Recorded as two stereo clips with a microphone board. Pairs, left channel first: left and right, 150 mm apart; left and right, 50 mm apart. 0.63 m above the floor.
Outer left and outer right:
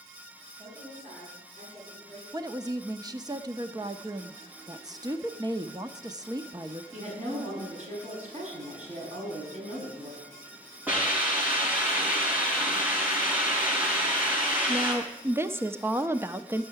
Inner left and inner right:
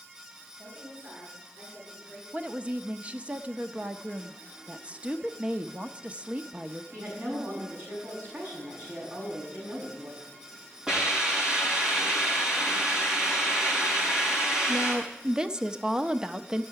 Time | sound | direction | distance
0.6 | a woman speaking | 45° right (ahead or behind) | 9.5 m
2.3 | a woman speaking | 25° right (ahead or behind) | 0.7 m
6.9 | a woman speaking | 50° right (ahead or behind) | 6 m
10.9 | a hiss | 15° right (ahead or behind) | 5.5 m
14.7 | a woman speaking | 15° right (ahead or behind) | 0.6 m